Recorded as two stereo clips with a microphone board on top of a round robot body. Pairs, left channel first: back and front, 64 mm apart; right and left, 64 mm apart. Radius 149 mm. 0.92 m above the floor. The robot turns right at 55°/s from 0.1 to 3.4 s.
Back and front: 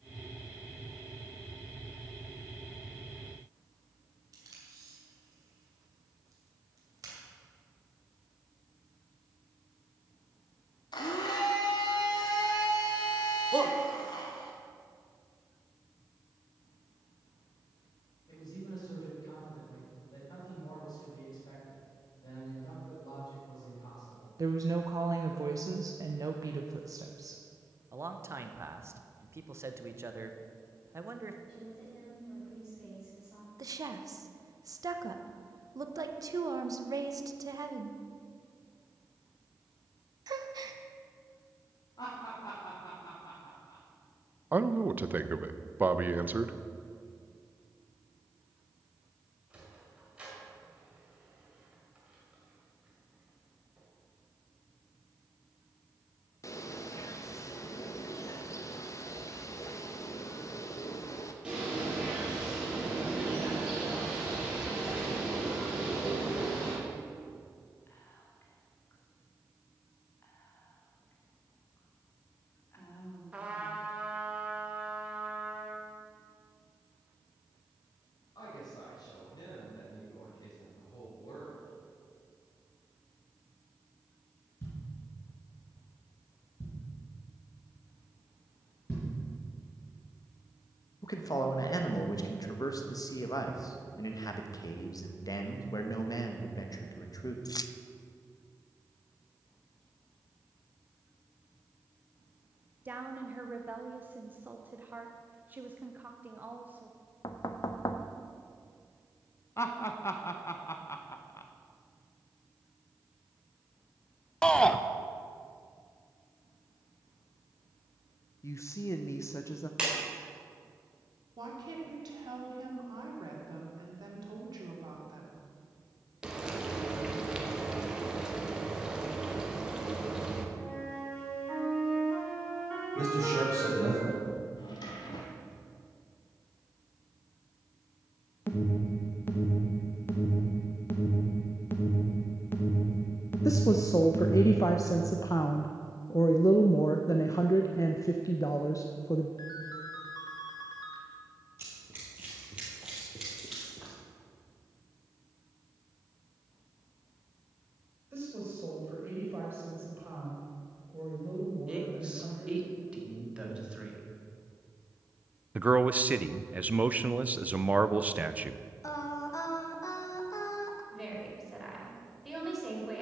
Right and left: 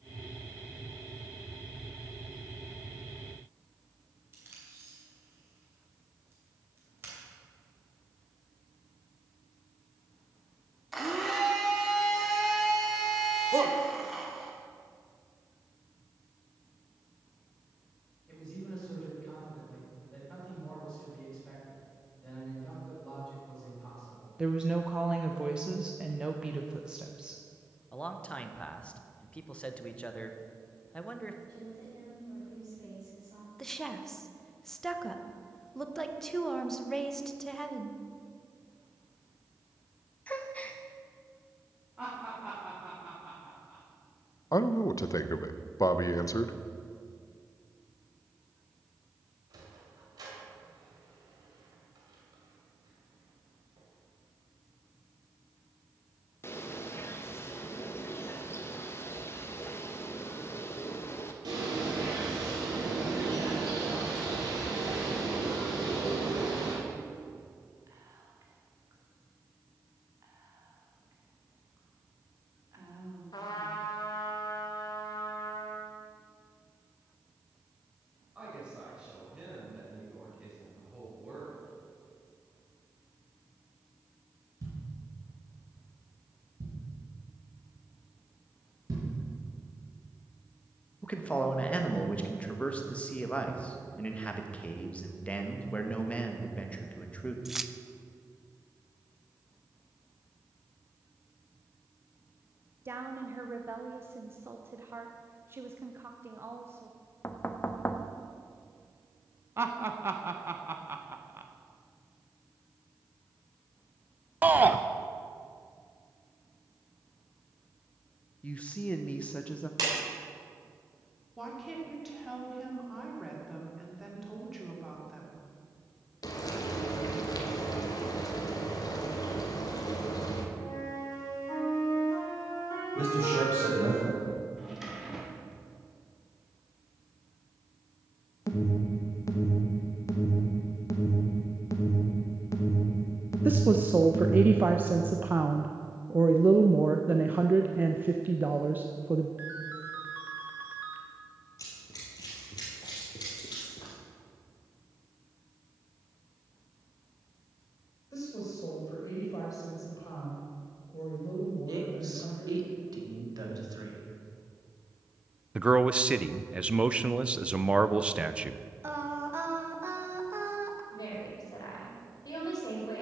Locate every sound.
4.3 s tape being pulled: 35° left, 2.5 m
10.9 s a blender: straight behind, 0.9 m
13.5 s a shout: 65° left, 1.0 m
18.3 s a man speaking: 175° right, 5 m
24.4 s a woman speaking: 15° left, 0.8 m
27.9 s a man speaking: 25° right, 1.1 m
31.5 s a woman speaking: 85° left, 5.5 m
33.6 s a woman speaking: 5° right, 1.1 m
40.3 s a gasp: 20° right, 0.5 m
42.0 s laughter: 170° left, 3 m
44.5 s a man speaking: 60° right, 0.6 m
49.5 s a sliding door: 75° left, 2 m
56.4 s a bird: 140° right, 0.9 m
61.4 s a bird: 80° left, 5 m
67.9 s whispering: 130° left, 2.5 m
73.3 s a trumpet: 70° right, 0.7 m
78.3 s a woman speaking: 165° left, 4 m
84.6 s a thud: 125° left, 5 m
91.0 s a man speaking: 160° right, 1.3 m
97.5 s keys jangling: 175° left, 0.5 m
102.8 s a woman speaking: 55° left, 0.9 m
107.2 s knocking: 150° right, 0.5 m
109.6 s laughter: 140° left, 0.9 m
114.4 s a shout: 115° left, 0.6 m
118.4 s a woman speaking: 155° right, 0.7 m
119.8 s a clap: 80° left, 3.5 m
121.4 s a woman speaking: straight ahead, 2.5 m
126.2 s frying: 75° right, 1.3 m
130.6 s a flute: 105° right, 2 m
132.9 s a man speaking: 40° left, 4.5 m
134.6 s a drawer: 175° left, 1.3 m
138.5 s an alarm: 125° right, 1.2 m
143.4 s a woman speaking: 150° left, 0.7 m
149.4 s a ringtone: 155° left, 1.0 m
151.6 s running footsteps: 50° right, 1.8 m; by 154.0 s 90° right, 2.5 m
158.1 s a woman speaking: 60° right, 3.5 m
161.7 s a woman speaking: 75° left, 2 m
165.6 s a man speaking: 40° left, 0.6 m
168.8 s singing: 145° left, 1.0 m
170.9 s a woman speaking: 85° right, 3.5 m